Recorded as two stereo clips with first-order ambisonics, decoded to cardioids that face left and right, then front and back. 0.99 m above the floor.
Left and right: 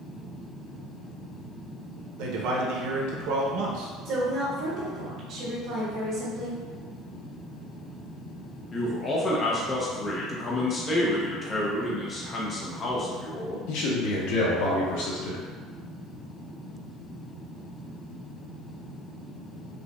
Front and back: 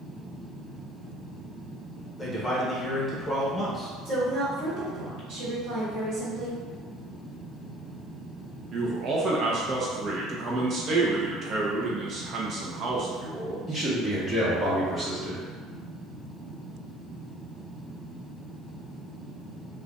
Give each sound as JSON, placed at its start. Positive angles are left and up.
{"t": 2.2, "sound": "a man speaking", "azimuth_deg": -85, "distance_m": 0.8}
{"t": 4.0, "sound": "a woman speaking", "azimuth_deg": -140, "distance_m": 2.0}
{"t": 8.7, "sound": "a man speaking", "azimuth_deg": 145, "distance_m": 0.7}
{"t": 13.7, "sound": "a man speaking", "azimuth_deg": 95, "distance_m": 1.2}